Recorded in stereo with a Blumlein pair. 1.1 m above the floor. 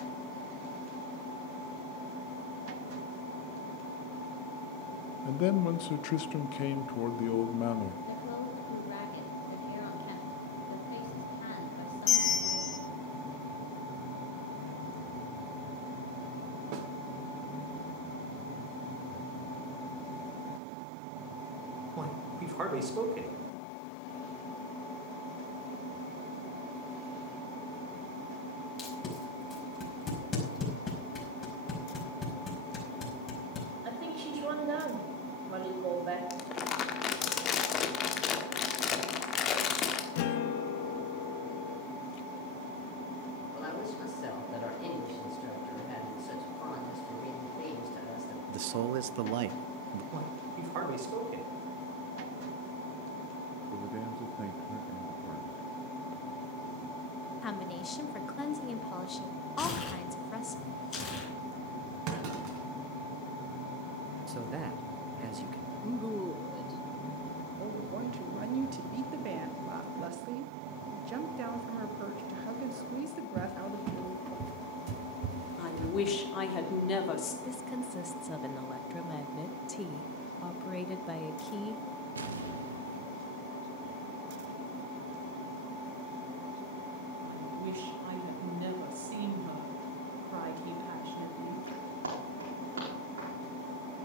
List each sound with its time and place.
5.2 s a man speaking: 45° left, 0.8 m
8.1 s a woman speaking: 65° left, 1.1 m
12.1 s a bell: 35° left, 4 m
16.7 s a snare drum: 45° right, 1.6 m
22.0 s a man speaking: 20° right, 3.5 m
28.8 s tape being pulled: 25° left, 5 m
33.8 s a woman speaking: 30° right, 3.5 m
36.3 s crumpling: 30° left, 1.6 m
40.1 s a guitar: 45° left, 0.9 m
43.5 s a woman speaking: 35° left, 4.5 m
48.5 s a man speaking: 50° right, 0.5 m
50.1 s a man speaking: 45° right, 3 m
53.7 s a man speaking: 25° right, 0.9 m
57.4 s a woman speaking: 20° left, 1.4 m
59.6 s tearing paper: 30° left, 4 m
62.1 s a clunk: 40° right, 3 m
64.3 s a man speaking: 20° right, 1.4 m
65.8 s a woman speaking: straight ahead, 0.5 m
67.6 s a woman speaking: 40° right, 1.6 m
73.4 s a cupboard door: 35° right, 1.3 m
75.6 s a woman speaking: 30° left, 2.5 m
77.4 s a woman speaking: 10° left, 1.0 m
82.2 s an explosion: 70° right, 1.0 m
87.2 s a woman speaking: 60° right, 1.7 m
91.7 s footsteps: 70° right, 4.5 m